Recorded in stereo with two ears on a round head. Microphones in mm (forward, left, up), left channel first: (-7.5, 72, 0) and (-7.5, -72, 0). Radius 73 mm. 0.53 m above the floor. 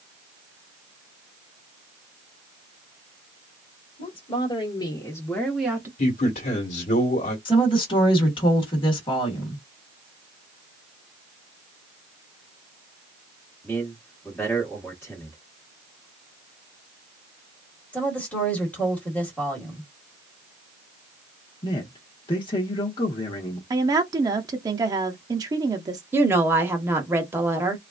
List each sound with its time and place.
4.0 s a woman speaking: 40° left (ahead or behind), 1.4 m; by 5.9 s 15° right (ahead or behind), 0.7 m
6.0 s a man speaking: 55° left (ahead or behind), 1.1 m
7.5 s a woman speaking: 35° left (ahead or behind), 1.5 m
13.6 s a man speaking: 10° left (ahead or behind), 1.0 m
17.9 s a woman speaking: 10° left (ahead or behind), 1.5 m
21.6 s a man speaking: 30° left (ahead or behind), 0.7 m
23.7 s a woman speaking: 25° right (ahead or behind), 0.6 m
26.1 s a woman speaking: 15° right (ahead or behind), 0.8 m